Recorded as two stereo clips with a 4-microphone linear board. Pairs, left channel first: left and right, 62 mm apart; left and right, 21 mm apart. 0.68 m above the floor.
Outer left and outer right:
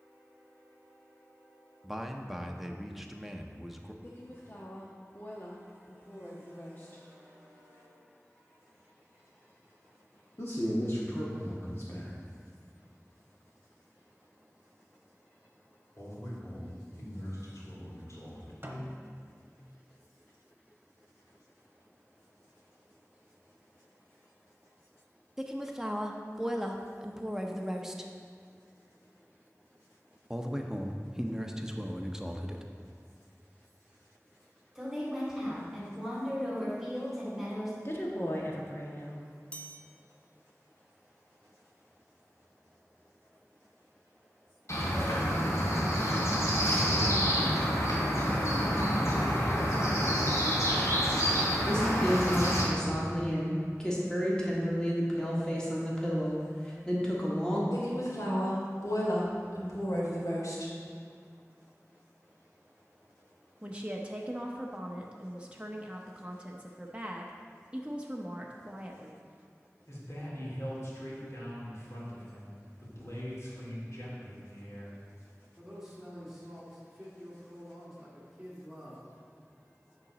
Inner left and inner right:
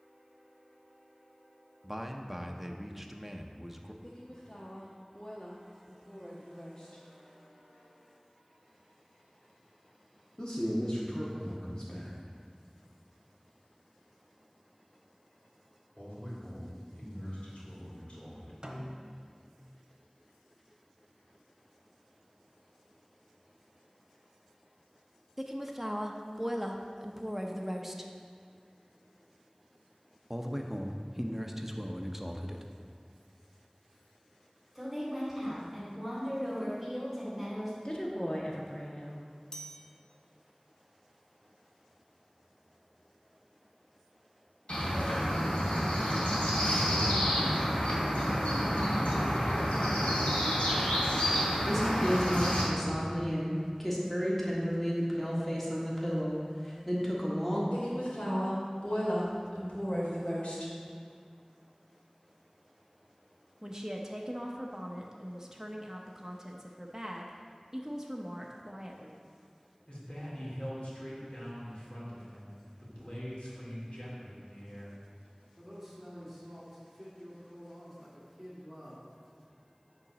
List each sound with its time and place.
1.8 s a man speaking: 5° right (ahead or behind), 0.6 m
4.0 s a woman speaking: 35° left (ahead or behind), 0.7 m
10.4 s a man speaking: 45° left (ahead or behind), 1.1 m
16.0 s a man speaking: 65° left (ahead or behind), 3 m
18.6 s a snare drum: 40° right (ahead or behind), 0.9 m
25.4 s a woman speaking: 10° right (ahead or behind), 0.6 m
30.3 s a man speaking: 10° right (ahead or behind), 0.6 m
34.8 s a woman speaking: 5° right (ahead or behind), 2 m
37.9 s a woman speaking: 45° left (ahead or behind), 1.2 m
39.5 s a chime: 25° left (ahead or behind), 0.7 m
44.7 s a bird: 55° left (ahead or behind), 2.5 m
51.6 s a woman speaking: 15° left (ahead or behind), 1.5 m
57.7 s a woman speaking: 70° left (ahead or behind), 2.5 m
63.6 s a woman speaking: 20° right (ahead or behind), 0.6 m
69.9 s a man speaking: 55° left (ahead or behind), 2.5 m
75.6 s a man speaking: 5° right (ahead or behind), 2 m